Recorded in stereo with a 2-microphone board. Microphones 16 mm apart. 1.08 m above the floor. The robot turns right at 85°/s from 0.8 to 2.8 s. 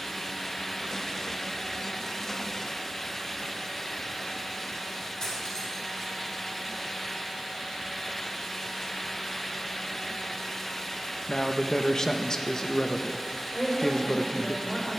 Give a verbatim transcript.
Now the debtor's sentence is irrevocable. He is but a convict.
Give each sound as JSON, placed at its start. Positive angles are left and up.
{"t": 5.2, "sound": "cutlery clinking", "side_deg": 55, "distance_m": 5.0}
{"t": 11.3, "sound": "a man speaking", "side_deg": 35, "distance_m": 1.1}
{"t": 13.5, "sound": "a woman speaking", "side_deg": 5, "distance_m": 3.5}